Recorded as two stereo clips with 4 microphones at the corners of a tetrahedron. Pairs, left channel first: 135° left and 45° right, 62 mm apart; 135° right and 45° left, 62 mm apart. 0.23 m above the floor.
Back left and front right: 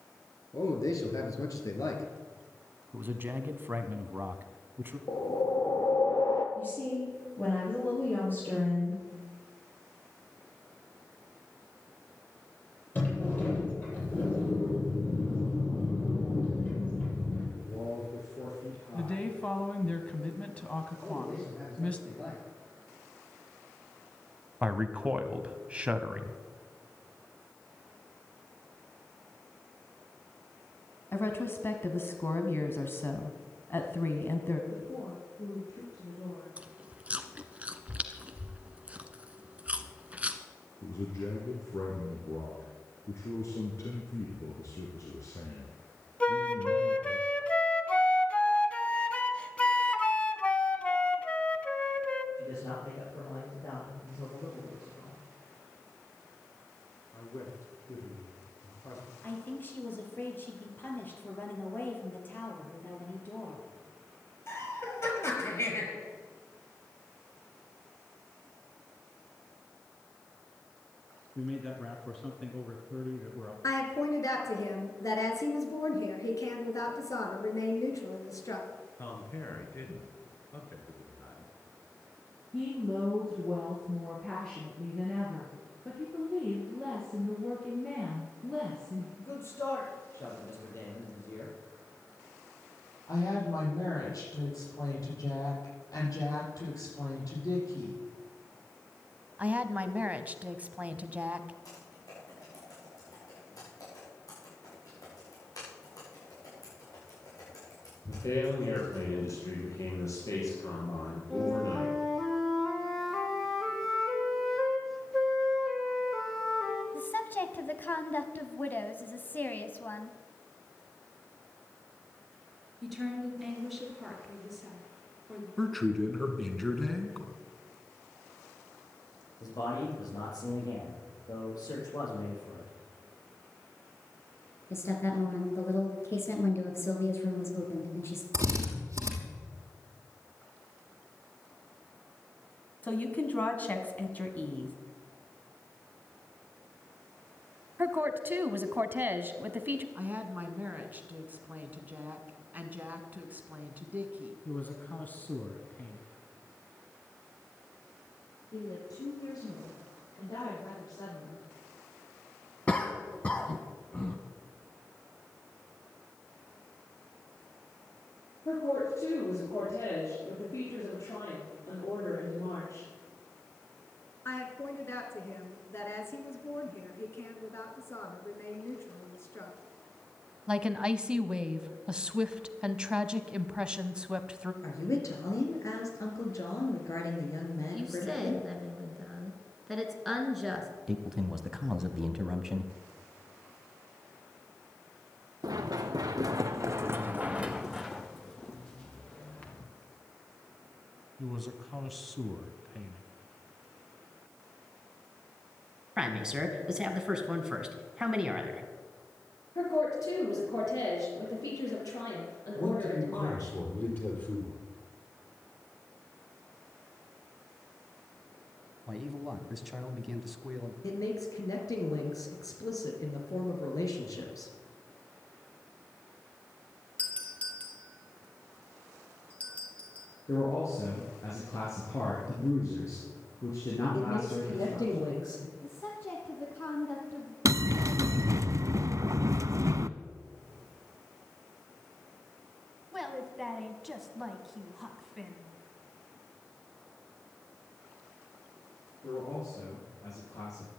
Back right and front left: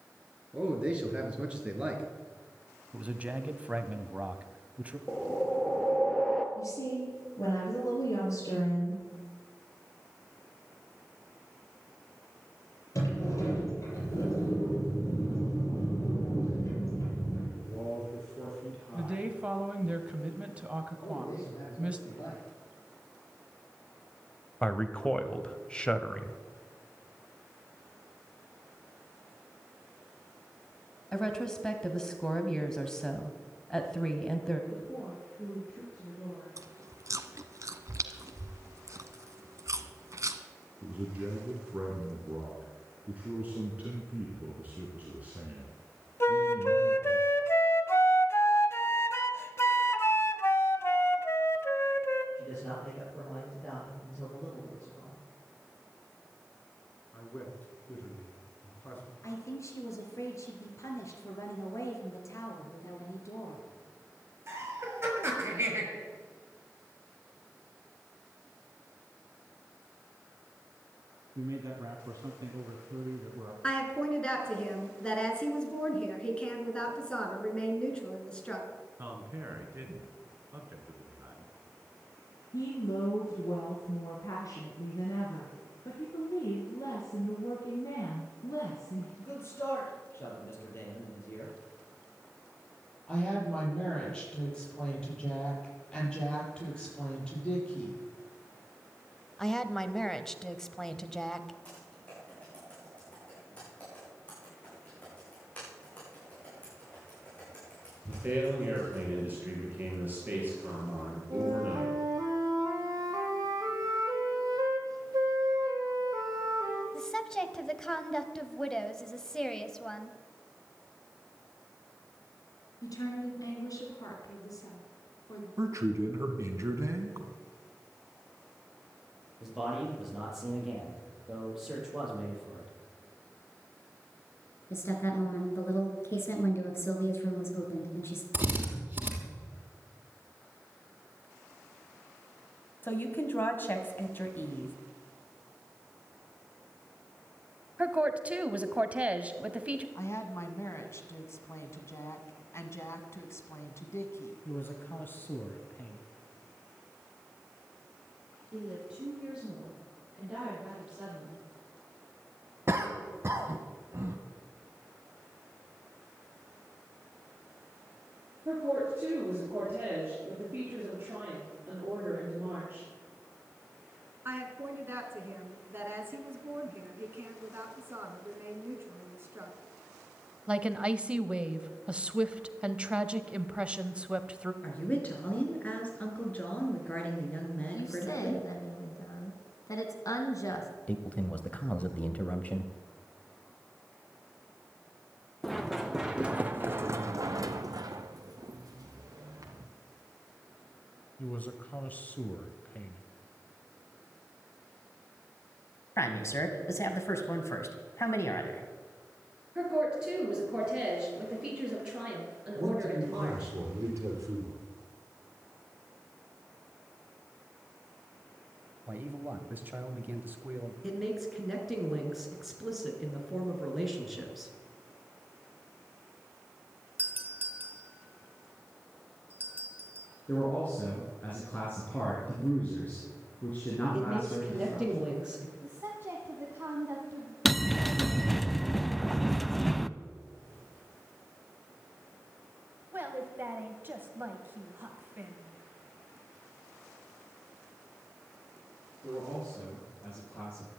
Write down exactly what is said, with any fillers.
Oh, they shall have as much as they like. It was a jagged fragment of rock, which was... You see, when I was a little youngster and... The day following their commitment to Occoquan, Mister I recoiled, shuddering. A retrospect of a score of years or so, at three and thirty. It was a jagged fragment of rock, which rose some ten feet above the surface of the sand. She does not make up her mind to die until the little ones are gone. I wept bitterly. I think she was afraid she'd be punished for running away from the tower without any door. We made that rap for something over thirty that were up. I have pointed out to him that as he was born here, he can, without dishonor, remain neutral in the struggle. Tom Perry didn't. Subject to the time. He loathed wealth more passionately than ever, but he believed less in the working man, less in... Good start, shouted Mister Damon in his ear. I had my marriage to explain to Jack, and Jack to explain to Dickie. I had my marriage to explain to Jack. The failing airplane industry became the space combine overnight. The subject of the conduct of widows is a serious one. He turned with anguish of heart toward the sun. Gertrude and her injured ankle. His body was not seen again, though search was made for it. Just at that moment, the little casement window of Sylvia's room was opened, and she... So you can draw checks at your ease. Her court, too, was a cortege with the feature... I had my marriage to explain to Jack, and Jack to explain to Dickie. He was a connoisseur of pain. He lived two years more and died rather suddenly. Her court, too, was a cortege with the features of triumph and order and march. I have pointed out to him that as he was born here, he can, without dishonor, remain neutral in the struggle. Like an icy wave, a swift and tragic impression swept through. Are you Italian? Asked Uncle John regarding the young man. You said, Evan went on, that it's unjust. Stapleton was the cause of the interruption. He was a connoisseur of pain. Prime Minister, let's have the first one first. How many are there? Her court, too, was a cortege with the features of triumph and order and march. By evil luck, this child began to squeal. It makes connecting links explicit in the form of relationships. There were also, as a class apart, of bruisers, which did not pass their connecting links. The subject of the conduct of... Well, if that ain't just like you, Huck Finn. There were also, as a class of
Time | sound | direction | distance
0.5 | a man speaking | 115° left | 3.5 m
2.9 | a man speaking | 10° right | 1.4 m
5.1 | a whoosh | 145° left | 1.6 m
6.5 | a woman speaking | 170° right | 5.5 m
12.9 | a sliding door | 165° right | 8 m
17.6 | a man speaking | 145° left | 4 m
18.9 | a woman speaking | 90° left | 1.4 m
21.0 | a man speaking | 145° right | 6 m
24.6 | a man speaking | 85° right | 1.0 m
31.1 | a woman speaking | 150° left | 1.5 m
34.7 | a woman speaking | 160° left | 5 m
36.6 | chewing | 20° left | 1.1 m
40.8 | a man speaking | 105° left | 2.5 m
46.2 | a flute | 160° right | 1.0 m
52.4 | a man speaking | 145° left | 7 m
57.1 | a man speaking | 165° left | 4 m
59.2 | a man speaking | 170° right | 4 m
64.5 | laughter | 95° left | 6.5 m
71.3 | a man speaking | 65° left | 1.9 m
73.6 | a woman speaking | 150° left | 3.5 m
79.0 | a man speaking | 95° left | 3.5 m
82.5 | a woman speaking | 145° right | 3 m
89.2 | a man speaking | straight behind | 6 m
93.1 | a woman speaking | 150° left | 8 m
99.4 | a woman speaking | 60° right | 1.0 m
101.7 | typing on a keyboard | 155° left | 8.5 m
108.1 | a man speaking | 105° left | 5 m
111.3 | a flute | 45° left | 2.5 m
116.9 | a woman speaking | 150° left | 1.3 m
122.8 | a woman speaking | 135° right | 4 m
125.6 | a man speaking | 50° left | 2.5 m
129.4 | a man speaking | 130° left | 7.5 m
134.7 | a woman speaking | straight behind | 4 m
138.3 | a drill | 10° right | 3 m
142.8 | a woman speaking | 175° right | 2 m
147.8 | a woman speaking | 10° right | 1.2 m
149.9 | a woman speaking | 105° right | 1.9 m
154.4 | a man speaking | 175° right | 1.3 m
158.5 | a woman speaking | 120° left | 7.5 m
162.7 | a cough | 75° left | 1.4 m
168.4 | a woman speaking | 100° left | 6.5 m
174.2 | a woman speaking | 95° left | 3 m
180.5 | a woman speaking | 10° left | 1.0 m
184.6 | a woman speaking | 160° left | 4.5 m
187.7 | a woman speaking | 135° right | 3 m
190.9 | a man speaking | 120° right | 1.0 m
195.4 | running footsteps | 45° right | 1.6 m
201.2 | a man speaking | 135° right | 1.0 m
206.0 | a man speaking | 120° right | 2 m
209.6 | a woman speaking | 120° left | 5.5 m
212.6 | a man speaking | 85° left | 4 m
218.9 | a man speaking | 45° left | 1.8 m
220.8 | a man speaking | 135° left | 4 m
227.0 | a doorbell | 80° left | 2.5 m
230.3 | a man speaking | 165° left | 3.5 m
233.9 | a man speaking | 120° left | 6 m
235.6 | a woman speaking | 90° left | 1.9 m
237.4 | a bell | 45° right | 0.5 m
242.9 | a woman speaking | 45° left | 1.8 m
249.0 | a man speaking | 160° left | 10 m